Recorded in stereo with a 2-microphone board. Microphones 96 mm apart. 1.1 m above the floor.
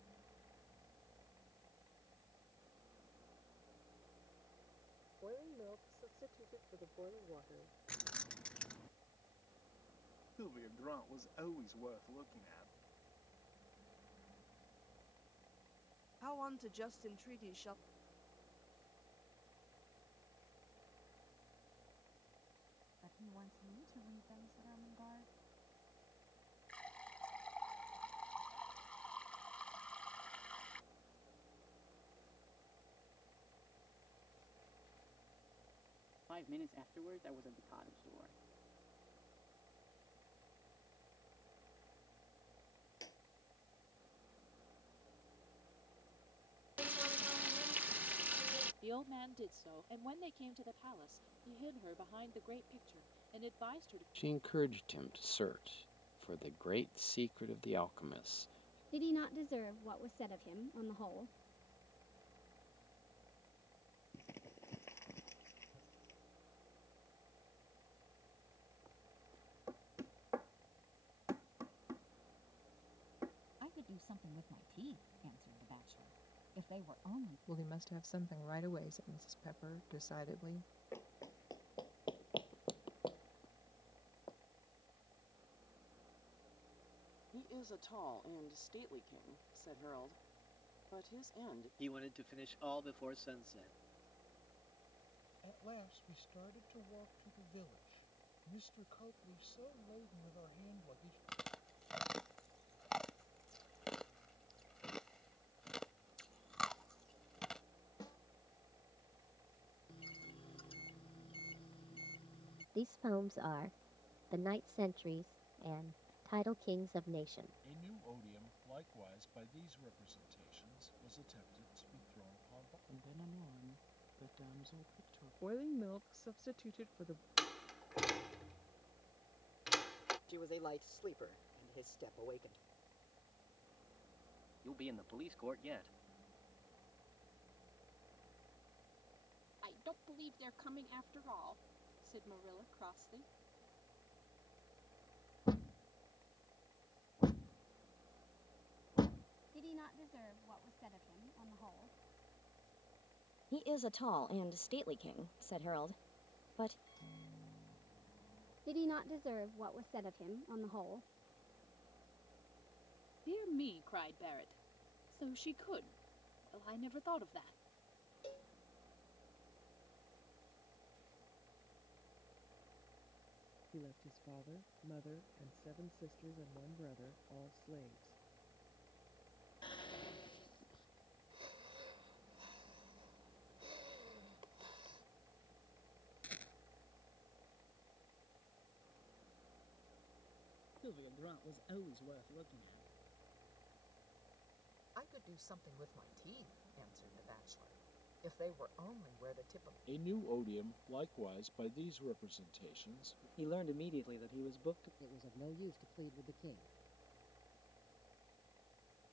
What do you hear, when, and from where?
5.2 s a woman speaking: 25° right (ahead or behind); by 7.8 s 60° right (ahead or behind)
7.9 s keys jangling: 10° left (ahead or behind)
10.4 s a man speaking: 35° left (ahead or behind)
16.2 s a woman speaking: centre (ahead or behind)
23.0 s a woman speaking: 40° right (ahead or behind)
26.7 s a running tap: 10° left (ahead or behind)
36.3 s a man speaking: 15° right (ahead or behind)
43.0 s a clap: 40° left (ahead or behind)
46.8 s frying: 20° right (ahead or behind)
48.8 s a woman speaking: 85° right
54.1 s a man speaking: 80° left
58.9 s a woman speaking: 90° left
64.1 s crumpling: 30° left (ahead or behind)
69.7 s knocking: 35° right (ahead or behind)
73.6 s a woman speaking: 80° right
77.5 s a woman speaking: 45° left (ahead or behind)
80.9 s running footsteps: 25° left (ahead or behind); by 84.4 s 50° left (ahead or behind)
87.3 s a woman speaking: 50° left (ahead or behind)
91.8 s a man speaking: 10° left (ahead or behind)
95.4 s a man speaking: 80° left
101.3 s chewing: 5° left (ahead or behind)
108.0 s a snare drum: 45° left (ahead or behind)
109.9 s a microwave: 70° left (ahead or behind)
112.8 s a woman speaking: 45° right (ahead or behind)
117.6 s a man speaking: 10° right (ahead or behind)
122.9 s a woman speaking: 60° right (ahead or behind)
125.4 s a woman speaking: 5° left (ahead or behind)
127.4 s a door slam: centre (ahead or behind)
130.3 s a man speaking: 65° left (ahead or behind)
134.6 s a man speaking: 15° right (ahead or behind)
139.6 s a woman speaking: 55° right (ahead or behind)
145.5 s a thud: 45° left (ahead or behind)
149.5 s a woman speaking: centre (ahead or behind)
153.5 s a woman speaking: 75° left (ahead or behind)
156.9 s a microwave: 45° left (ahead or behind)
158.7 s a woman speaking: 55° right (ahead or behind)
163.3 s a woman speaking: 85° left
168.2 s a cowbell: 85° left
173.7 s a woman speaking: 10° left (ahead or behind)
179.6 s whispering: 55° left (ahead or behind)
181.3 s breathing: 65° right (ahead or behind)
186.2 s a rattle: 15° left (ahead or behind)
190.8 s a man speaking: 65° left (ahead or behind)
194.9 s a woman speaking: 45° right (ahead or behind)
199.9 s a man speaking: 75° left (ahead or behind)
203.4 s a man speaking: 70° left (ahead or behind)
205.0 s a man speaking: 45° left (ahead or behind)